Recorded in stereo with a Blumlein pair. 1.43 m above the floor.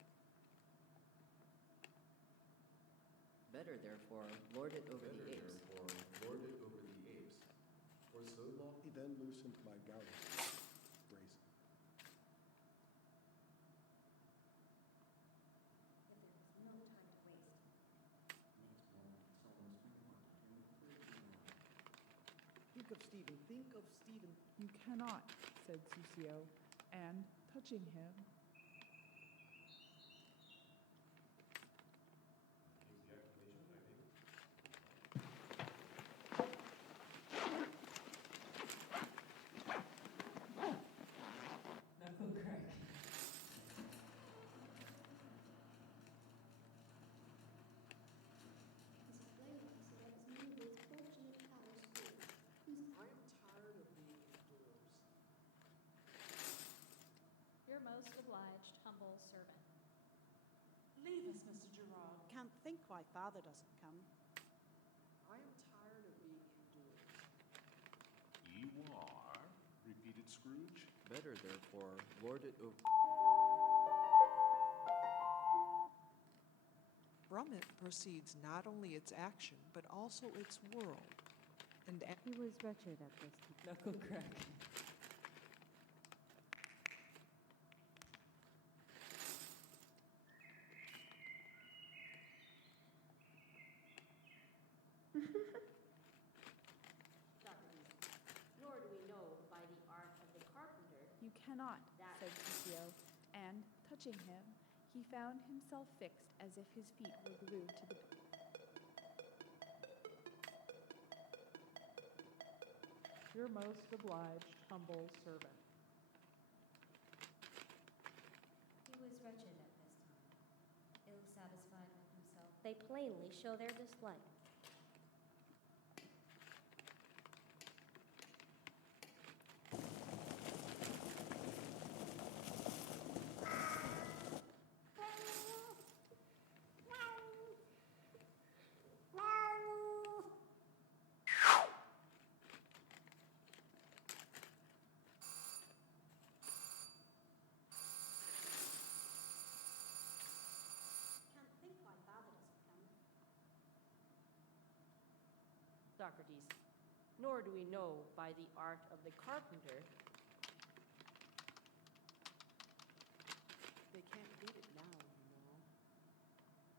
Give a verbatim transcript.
Better, therefore, lord it over Better, the apes. Therefore, lord it over the apes. For so long he then loosened my gouty brace. But there is no time to waste. Next moment, someone's Think of Stephen, think of Stephen. You cannot, said Soussio, and, touching him, most obliged, humble servant. Leave us, Mister Gerard. Can't think why father doesn't come. I am tired of being indoors. You are, repeated Scrooge. Better, therefore, lord it over. From it proceeds not only its action, but also its world. And a- he was wretched at this time. Knuckle crack. Nor do we know by the art of the carpenter. You cannot, that said Soussio, and, touching him, he found himself fixed as if his feet were glued to the... Your most obliged, humble servant. He was wretched at this time, ill-satisfied with himself. They plainly show their dislike. Socrates, nor do we know by the art of the carpenter. They can't get it now, you know.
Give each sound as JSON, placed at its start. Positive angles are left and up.
{"t": 3.5, "sound": "a man speaking", "azimuth_deg": -30, "distance_m": 2.5}
{"t": 5.0, "sound": "a man speaking", "azimuth_deg": -30, "distance_m": 6.0}
{"t": 8.8, "sound": "a man speaking", "azimuth_deg": 25, "distance_m": 2.5}
{"t": 10.4, "sound": "tearing paper", "azimuth_deg": -20, "distance_m": 0.6}
{"t": 16.1, "sound": "a woman speaking", "azimuth_deg": 70, "distance_m": 2.5}
{"t": 18.6, "sound": "a man speaking", "azimuth_deg": -55, "distance_m": 4.5}
{"t": 22.8, "sound": "a man speaking", "azimuth_deg": -20, "distance_m": 1.8}
{"t": 24.6, "sound": "a woman speaking", "azimuth_deg": -35, "distance_m": 0.8}
{"t": 28.5, "sound": "a bird", "azimuth_deg": -5, "distance_m": 8.5}
{"t": 32.6, "sound": "a man speaking", "azimuth_deg": 40, "distance_m": 9.0}
{"t": 35.1, "sound": "a zipper", "azimuth_deg": 30, "distance_m": 0.9}
{"t": 42.0, "sound": "a crack", "azimuth_deg": 30, "distance_m": 9.5}
{"t": 43.4, "sound": "a squeak", "azimuth_deg": 20, "distance_m": 4.0}
{"t": 49.1, "sound": "a woman speaking", "azimuth_deg": -40, "distance_m": 4.5}
{"t": 52.9, "sound": "a woman speaking", "azimuth_deg": -15, "distance_m": 5.0}
{"t": 57.7, "sound": "a woman speaking", "azimuth_deg": 70, "distance_m": 1.3}
{"t": 61.0, "sound": "a woman speaking", "azimuth_deg": -55, "distance_m": 3.0}
{"t": 62.3, "sound": "a woman speaking", "azimuth_deg": -15, "distance_m": 1.0}
{"t": 65.2, "sound": "a woman speaking", "azimuth_deg": -40, "distance_m": 3.0}
{"t": 68.4, "sound": "a man speaking", "azimuth_deg": 40, "distance_m": 2.0}
{"t": 71.0, "sound": "a man speaking", "azimuth_deg": -20, "distance_m": 1.3}
{"t": 72.8, "sound": "a piano", "azimuth_deg": 20, "distance_m": 0.7}
{"t": 77.3, "sound": "a woman speaking", "azimuth_deg": 35, "distance_m": 0.6}
{"t": 82.2, "sound": "a woman speaking", "azimuth_deg": -20, "distance_m": 0.6}
{"t": 83.6, "sound": "a crack", "azimuth_deg": 5, "distance_m": 2.5}
{"t": 90.3, "sound": "a bird", "azimuth_deg": -30, "distance_m": 7.0}
{"t": 95.1, "sound": "laughter", "azimuth_deg": -40, "distance_m": 1.2}
{"t": 97.4, "sound": "a man speaking", "azimuth_deg": 0, "distance_m": 5.0}
{"t": 101.2, "sound": "a woman speaking", "azimuth_deg": 25, "distance_m": 1.1}
{"t": 107.0, "sound": "a ringtone", "azimuth_deg": -60, "distance_m": 2.5}
{"t": 113.3, "sound": "a woman speaking", "azimuth_deg": -40, "distance_m": 1.2}
{"t": 118.9, "sound": "a woman speaking", "azimuth_deg": 10, "distance_m": 6.5}
{"t": 122.6, "sound": "a woman speaking", "azimuth_deg": -35, "distance_m": 1.7}
{"t": 124.4, "sound": "a microwave", "azimuth_deg": 35, "distance_m": 5.5}
{"t": 126.0, "sound": "chopping", "azimuth_deg": 25, "distance_m": 3.0}
{"t": 129.7, "sound": "boiling", "azimuth_deg": 45, "distance_m": 1.1}
{"t": 133.4, "sound": "a cat meowing", "azimuth_deg": 40, "distance_m": 2.5}
{"t": 135.0, "sound": "a cat meowing", "azimuth_deg": -35, "distance_m": 2.5}
{"t": 141.3, "sound": "a whoosh", "azimuth_deg": 50, "distance_m": 0.6}
{"t": 145.2, "sound": "a doorbell", "azimuth_deg": -50, "distance_m": 1.6}
{"t": 151.3, "sound": "a woman speaking", "azimuth_deg": -30, "distance_m": 5.5}
{"t": 156.0, "sound": "a man speaking", "azimuth_deg": -45, "distance_m": 1.3}
{"t": 160.4, "sound": "typing on a keyboard", "azimuth_deg": 25, "distance_m": 0.7}
{"t": 163.9, "sound": "a woman speaking", "azimuth_deg": -45, "distance_m": 1.6}